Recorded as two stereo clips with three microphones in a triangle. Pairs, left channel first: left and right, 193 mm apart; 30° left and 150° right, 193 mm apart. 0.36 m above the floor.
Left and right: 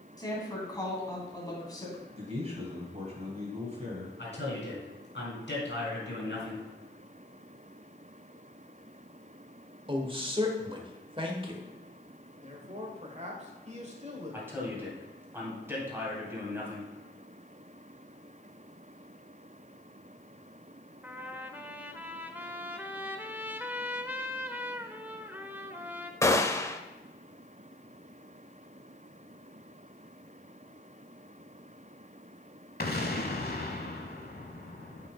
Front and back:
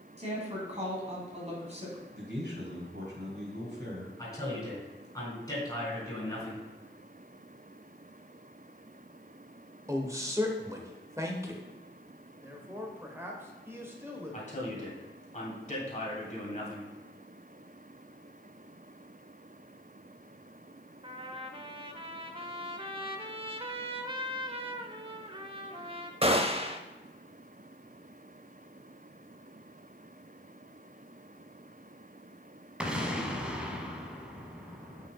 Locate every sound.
0.2 s a woman speaking: 160° left, 3 m
2.1 s a man speaking: 145° right, 3.5 m
4.2 s a man speaking: 100° left, 3.5 m
9.9 s a woman speaking: 100° right, 1.2 m
12.4 s a man speaking: 80° right, 1.4 m
14.3 s a man speaking: 15° right, 2.5 m
21.0 s a trumpet: 160° right, 0.6 m
26.2 s a gunshot: 160° left, 0.6 m
32.8 s an explosion: 125° left, 1.0 m